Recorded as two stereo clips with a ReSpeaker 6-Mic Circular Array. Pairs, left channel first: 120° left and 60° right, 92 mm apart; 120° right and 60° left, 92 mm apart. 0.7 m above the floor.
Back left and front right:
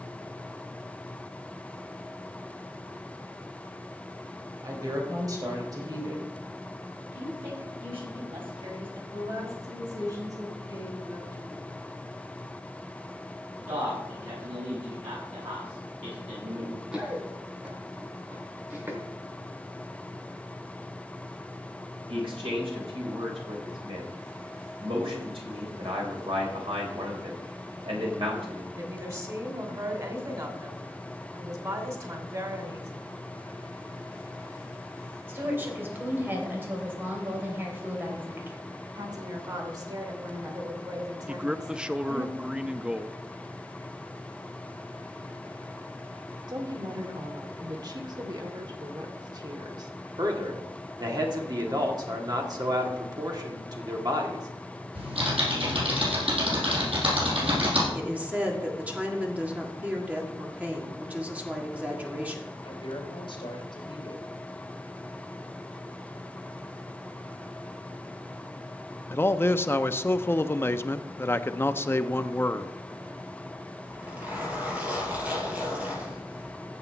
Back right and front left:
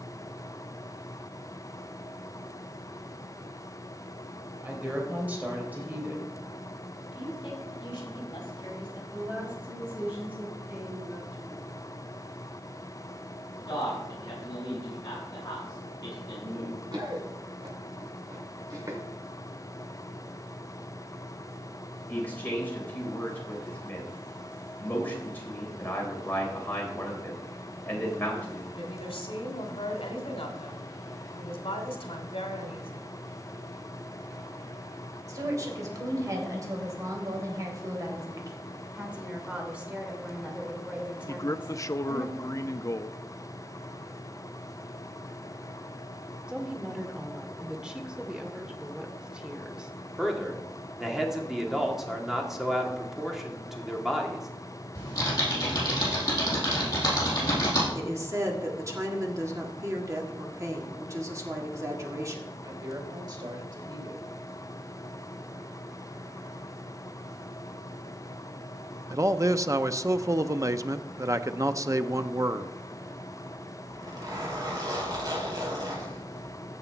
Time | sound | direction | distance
4.6 | a woman speaking | 15° right | 3.5 m
7.1 | a woman speaking | 80° right | 4.5 m
9.1 | a woman speaking | 10° right | 5.5 m
13.6 | a man speaking | 70° right | 7 m
16.9 | running footsteps | 20° left | 4.5 m
22.1 | a man speaking | 50° right | 4 m
28.8 | a woman speaking | 110° right | 2 m
35.3 | a woman speaking | 5° left | 3 m
39.0 | a woman speaking | 15° right | 2.5 m
41.3 | a man speaking | 135° right | 0.5 m
46.5 | a woman speaking | 20° right | 1.6 m
50.2 | a man speaking | 25° right | 1.9 m
55.0 | typing on a keyboard | 70° right | 6 m
58.0 | a woman speaking | 10° left | 1.9 m
62.6 | a woman speaking | 100° left | 2.5 m
69.1 | a man speaking | 80° left | 0.5 m
73.8 | a zipper | 15° left | 5 m